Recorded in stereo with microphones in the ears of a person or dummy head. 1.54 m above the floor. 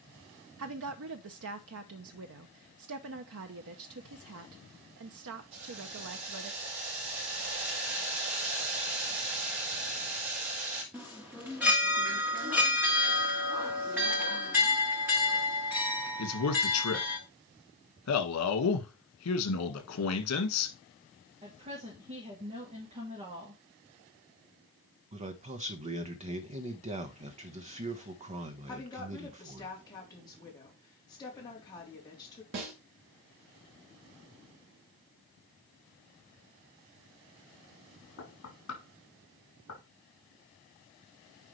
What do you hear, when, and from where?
0.6 s a woman speaking: 70° right (ahead or behind), 0.8 m
5.5 s boiling: 65° right (ahead or behind), 5 m
10.9 s a chime: 5° right (ahead or behind), 1.2 m
16.2 s a man speaking: 85° left, 1.7 m
21.4 s a woman speaking: 35° right (ahead or behind), 2.5 m
25.1 s a man speaking: 35° right (ahead or behind), 1.2 m
28.7 s a woman speaking: 20° left (ahead or behind), 3.5 m
32.5 s a snare drum: 55° right (ahead or behind), 1.9 m
38.2 s knocking: 75° left (ahead or behind), 3 m